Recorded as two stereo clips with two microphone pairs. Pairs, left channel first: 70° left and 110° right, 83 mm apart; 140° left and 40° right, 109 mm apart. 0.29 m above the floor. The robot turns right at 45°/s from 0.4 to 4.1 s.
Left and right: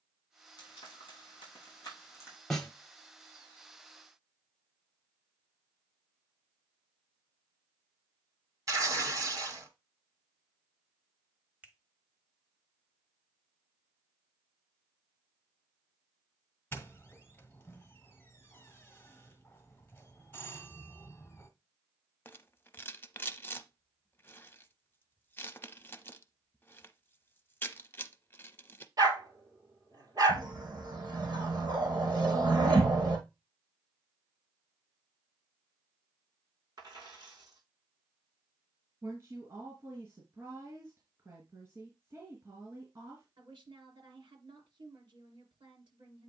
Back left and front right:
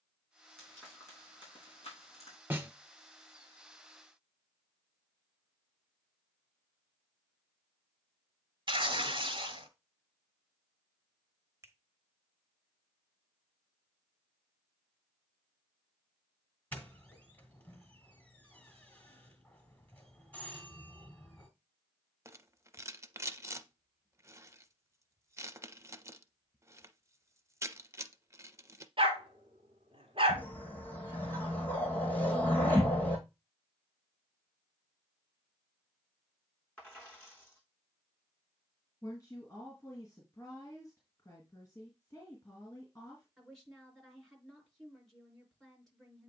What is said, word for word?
Weren't you awfully surprised? Cried Percy. Say, Polly, off. I wish now that I had not humored you in your plan to bring him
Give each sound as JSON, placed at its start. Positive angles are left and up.
{"t": 0.6, "sound": "frying", "azimuth_deg": 60, "distance_m": 4.5}
{"t": 2.5, "sound": "a snare drum", "azimuth_deg": 0, "distance_m": 1.2}
{"t": 8.7, "sound": "tearing paper", "azimuth_deg": -70, "distance_m": 1.8}
{"t": 11.6, "sound": "a finger snap", "azimuth_deg": -50, "distance_m": 1.1}
{"t": 16.7, "sound": "a doorbell", "azimuth_deg": 85, "distance_m": 1.4}
{"t": 22.2, "sound": "a rattle", "azimuth_deg": 20, "distance_m": 0.5}
{"t": 29.0, "sound": "a dog barking", "azimuth_deg": -70, "distance_m": 1.4}
{"t": 30.3, "sound": "a whoosh", "azimuth_deg": -145, "distance_m": 2.0}
{"t": 36.8, "sound": "a dropped coin", "azimuth_deg": -140, "distance_m": 6.5}
{"t": 39.0, "sound": "a woman speaking", "azimuth_deg": -160, "distance_m": 2.5}
{"t": 43.4, "sound": "a woman speaking", "azimuth_deg": -130, "distance_m": 4.0}